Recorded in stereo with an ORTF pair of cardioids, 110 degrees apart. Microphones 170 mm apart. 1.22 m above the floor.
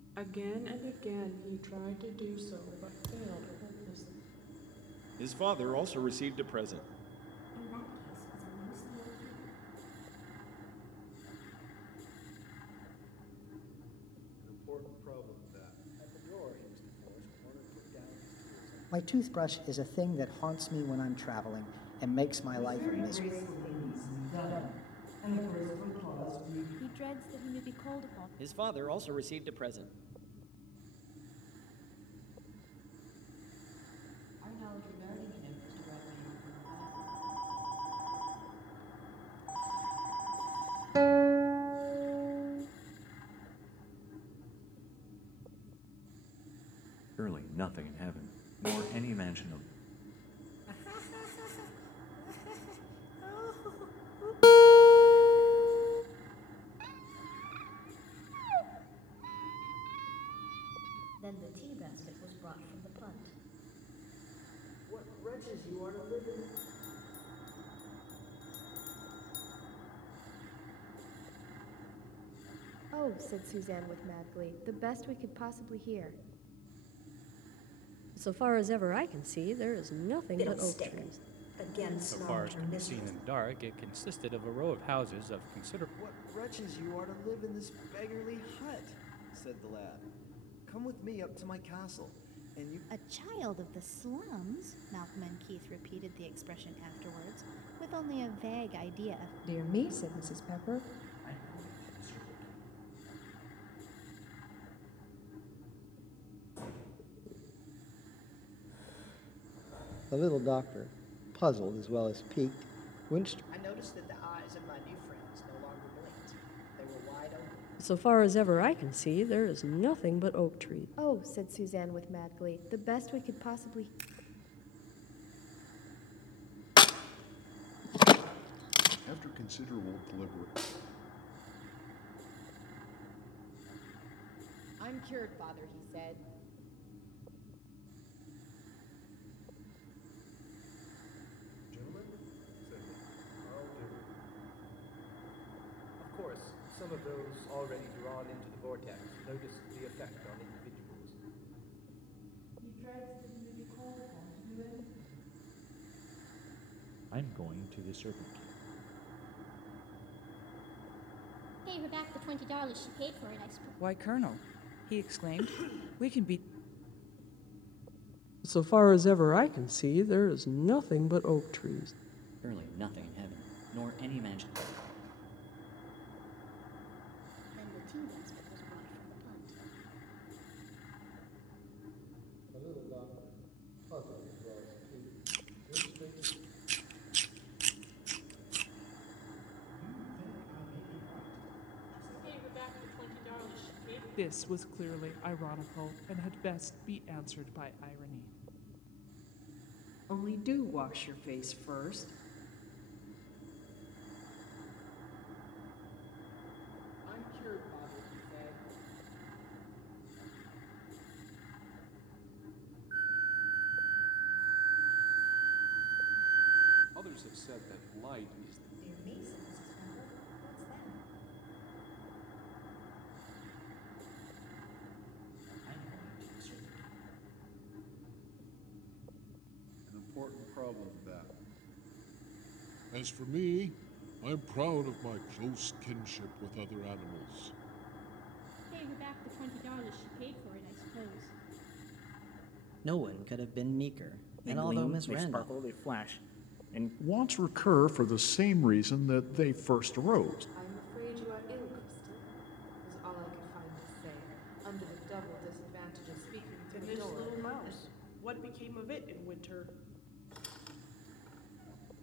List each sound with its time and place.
0.2 s a woman speaking: 5° right, 3 m; by 4.0 s 40° right, 6.5 m
3.0 s a thud: 30° right, 2.5 m
5.2 s a man speaking: 55° right, 1.3 m
7.5 s a woman speaking: 15° left, 9.5 m
14.4 s a man speaking: 65° left, 3 m
16.0 s a man speaking: 70° left, 2.5 m
18.9 s a man speaking: 25° left, 1.1 m
22.5 s a woman speaking: 60° left, 8 m
26.8 s a woman speaking: 35° left, 1.3 m
28.4 s a man speaking: 45° right, 0.9 m
34.4 s a woman speaking: 35° right, 9 m
36.6 s a phone ringing: 10° left, 4.5 m
41.0 s a guitar: 20° right, 1.9 m
47.2 s a man speaking: 15° left, 1.7 m
48.6 s a snare drum: 10° right, 7 m
50.7 s laughter: 20° left, 2 m
54.4 s a guitar: 25° left, 0.6 m
56.8 s a squeak: 50° right, 0.7 m
61.2 s a woman speaking: 10° right, 6.5 m
64.9 s a man speaking: 15° left, 4.5 m
66.6 s a bell: 70° left, 5.5 m
72.9 s a woman speaking: 70° right, 1.3 m
78.2 s a woman speaking: 60° right, 0.6 m
80.4 s a woman speaking: 65° left, 4 m
82.1 s a man speaking: 60° right, 0.6 m
86.0 s a man speaking: 50° left, 1.8 m
92.9 s a woman speaking: 45° right, 0.9 m
99.4 s a woman speaking: 30° left, 2 m
101.2 s a man speaking: 15° left, 8.5 m
106.6 s breathing: 15° left, 7 m
110.1 s a man speaking: 5° left, 0.8 m
113.5 s a man speaking: 65° left, 3 m
117.8 s a woman speaking: 50° left, 0.5 m
121.0 s a woman speaking: 50° left, 1.1 m
124.0 s scissors: 40° right, 5.5 m
126.8 s a crack: 30° left, 0.6 m
129.1 s a man speaking: 40° left, 1.6 m
130.6 s a snare drum: 5° left, 3.5 m
134.8 s a woman speaking: 50° right, 2 m
141.7 s a man speaking: 60° left, 5.5 m
146.0 s a man speaking: 10° left, 4 m
152.6 s a woman speaking: 20° right, 7.5 m
157.1 s a man speaking: 40° right, 0.7 m
161.7 s a woman speaking: 30° right, 2.5 m
163.8 s a woman speaking: 65° left, 0.5 m
165.4 s a cough: 45° left, 3.5 m
168.4 s a woman speaking: 25° left, 0.6 m
172.4 s a man speaking: 40° right, 1.9 m
174.6 s a gunshot: 20° right, 2 m
177.5 s a woman speaking: 65° right, 3.5 m
182.5 s a man speaking: 35° right, 6.5 m
185.3 s chewing: 50° right, 0.5 m
189.7 s a man speaking: 40° right, 7 m
192.2 s a woman speaking: 30° left, 5.5 m
194.2 s a woman speaking: 45° left, 0.6 m
200.1 s a woman speaking: 60° left, 1.9 m
207.1 s a woman speaking: 45° left, 3.5 m
212.9 s a flute: 25° right, 0.8 m
216.9 s a man speaking: 30° right, 2.5 m
218.8 s a woman speaking: 50° left, 8.5 m
225.7 s a man speaking: 35° right, 8.5 m
229.9 s a man speaking: 70° right, 1.9 m
232.9 s a man speaking: 45° right, 0.6 m
238.7 s a woman speaking: 45° right, 1.4 m
242.8 s a man speaking: 35° right, 0.8 m
244.4 s a man speaking: 15° left, 1.0 m
247.0 s a man speaking: 65° left, 0.6 m
250.6 s a woman speaking: 30° right, 4 m
256.7 s a woman speaking: 60° left, 3 m
260.3 s a squeak: 5° left, 3.5 m